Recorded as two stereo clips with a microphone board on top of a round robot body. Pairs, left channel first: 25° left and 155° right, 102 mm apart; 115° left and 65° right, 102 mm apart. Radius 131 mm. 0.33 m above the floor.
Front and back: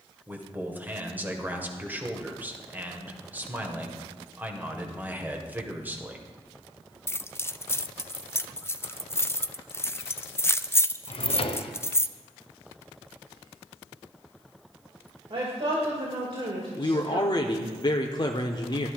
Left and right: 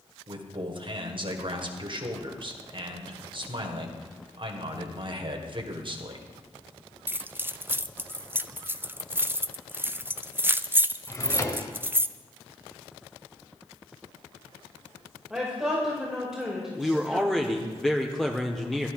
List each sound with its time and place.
0.3 s a man speaking: 90° right, 1.9 m
7.1 s keys jangling: 20° right, 0.6 m
11.1 s a drawer: 50° left, 0.7 m
15.3 s a woman speaking: 150° right, 2.5 m
16.8 s a man speaking: 25° left, 1.0 m